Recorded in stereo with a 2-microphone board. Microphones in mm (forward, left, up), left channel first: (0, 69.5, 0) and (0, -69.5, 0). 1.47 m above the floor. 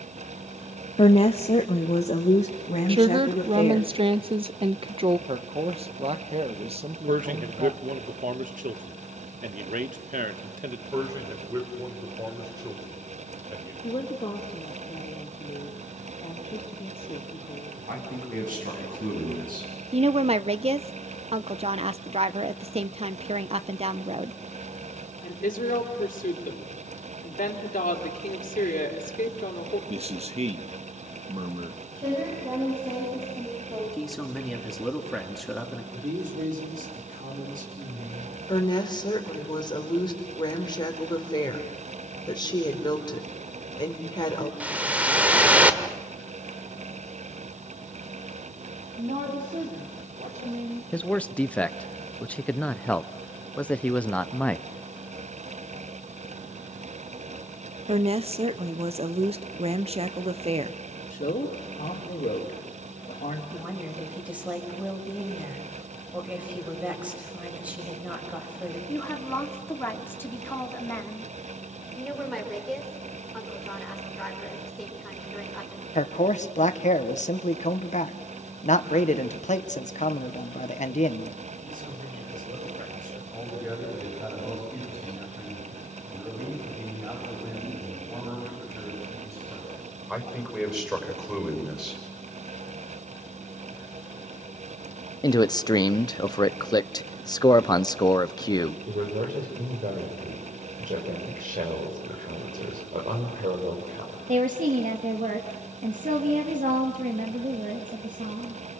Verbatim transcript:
Her nest certainly was a loose, ramshackle affair. Remonstrances and cajole. Her coarse black hair was simply... Pershing had whipped one of the farmer's children, and the enraged parent intended... Pershing had whipped one of the farmer's children. He went to Boston after I went to me, anxious to get sleep and cold. I think we have struck a clue in this. You know where my rig is? Uncle John asked the driver, at the same time peering up and down the road. And Israel pursued them. Ben-Hadad, the king of Syria, escaped on a horse. This is he, murmured. He saw many of his little friends shut up in a... These reasons, the commons remain. Her nest certainly was a loose, ramshackle affair, but she had built it, and he had a... His worst defect, which he could not help, was that he was not Mike. Her nest certainly was a loose, ramshackle affair. So, off the road. The horn wondered if he disliked Will being there, or if he were vexed to find that she had not got further. You have lost the rights to be called a man. You know where my rig is? Uncle John asked the driver at the same time peering up. Her coarse black hair was simply combed back, not braided into plaits as commonly done by the Andean. So many of his little friends. Altogether, they've had a most interesting afternoon. The relief of being out of the wind and the warmer temperature of the east. I think we have struck a clue in this. Into it streamed, over it clicked, score upon score of cube. The reverses invariably gigantic shells and howitzers of unparalleled power. They were singing at their work, and Sylvia resolved to remember the words of the song.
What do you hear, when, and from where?
1.0 s a woman speaking: 40° left (ahead or behind), 0.8 m; by 3.9 s 55° left (ahead or behind), 2.5 m
2.9 s a woman speaking: 40° right (ahead or behind), 0.7 m
5.3 s a man speaking: 50° right (ahead or behind), 1.1 m
7.1 s a man speaking: 70° right (ahead or behind), 1.3 m
10.9 s a man speaking: 25° right (ahead or behind), 4.5 m
13.8 s a woman speaking: 45° left (ahead or behind), 2.5 m
17.9 s a man speaking: 80° right, 9.5 m
19.9 s a woman speaking: 50° right (ahead or behind), 0.8 m
25.2 s a woman speaking: 75° left (ahead or behind), 3.5 m
29.9 s a man speaking: 50° right (ahead or behind), 1.4 m
32.0 s a woman speaking: 40° right (ahead or behind), 9.5 m
33.9 s a man speaking: centre (ahead or behind), 2.5 m
35.9 s a man speaking: 75° right (ahead or behind), 5.5 m
38.5 s a woman speaking: 30° left (ahead or behind), 4 m
44.6 s a whoosh: 10° right (ahead or behind), 1.2 m
49.0 s a woman speaking: 80° right, 3.5 m
50.9 s a man speaking: 10° left (ahead or behind), 0.7 m
57.9 s a woman speaking: 45° right (ahead or behind), 0.9 m
61.1 s a man speaking: 65° left (ahead or behind), 3.5 m
63.5 s a woman speaking: 10° right (ahead or behind), 6.5 m
68.9 s a woman speaking: 15° left (ahead or behind), 3 m
72.0 s a woman speaking: centre (ahead or behind), 6 m
76.0 s a man speaking: 60° left (ahead or behind), 1.4 m
81.6 s a man speaking: 70° right (ahead or behind), 7.5 m
83.3 s a man speaking: 20° right (ahead or behind), 9 m
90.1 s a man speaking: 5° right (ahead or behind), 5.5 m
95.2 s a man speaking: 30° left (ahead or behind), 0.7 m
98.9 s a man speaking: 80° right, 5 m
104.3 s a woman speaking: 70° right (ahead or behind), 2.5 m